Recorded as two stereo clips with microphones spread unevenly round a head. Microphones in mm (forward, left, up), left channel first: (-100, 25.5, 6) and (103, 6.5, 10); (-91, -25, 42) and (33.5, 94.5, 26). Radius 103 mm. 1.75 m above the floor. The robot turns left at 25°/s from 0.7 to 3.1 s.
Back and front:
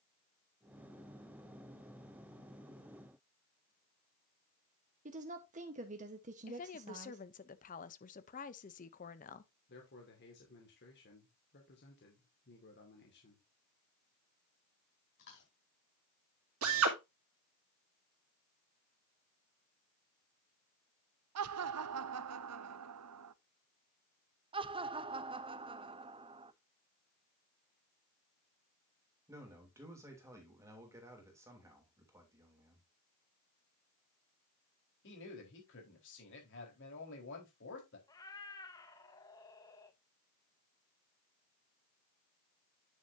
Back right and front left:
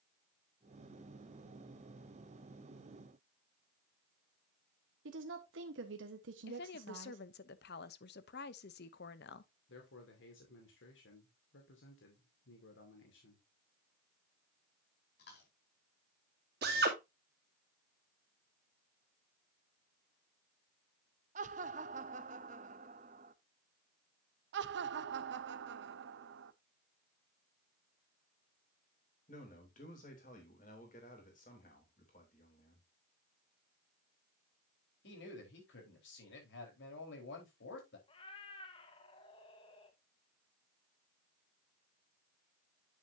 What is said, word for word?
He does not think of it as a teaching If any of the exercise. servants at the palace were surprised to see Coronel, Therefore, the Hayes administration represented Negro domination. No, no, do as I tell you, and I will get out of it somehow, replied the young man. He knew that he couldn't have seen it had it been only one-fourth that.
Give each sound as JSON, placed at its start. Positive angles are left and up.
{"t": 5.0, "sound": "a woman speaking", "azimuth_deg": 45, "distance_m": 1.2}
{"t": 6.5, "sound": "a woman speaking", "azimuth_deg": -135, "distance_m": 0.7}
{"t": 9.7, "sound": "a man speaking", "azimuth_deg": -140, "distance_m": 2.0}
{"t": 15.2, "sound": "chewing", "azimuth_deg": -150, "distance_m": 4.0}
{"t": 16.6, "sound": "a drill", "azimuth_deg": 0, "distance_m": 2.0}
{"t": 21.4, "sound": "laughter", "azimuth_deg": -15, "distance_m": 0.6}
{"t": 24.5, "sound": "laughter", "azimuth_deg": 60, "distance_m": 0.8}
{"t": 29.3, "sound": "a man speaking", "azimuth_deg": -80, "distance_m": 3.0}
{"t": 35.0, "sound": "a man speaking", "azimuth_deg": -150, "distance_m": 4.5}
{"t": 38.1, "sound": "a cat meowing", "azimuth_deg": -125, "distance_m": 1.0}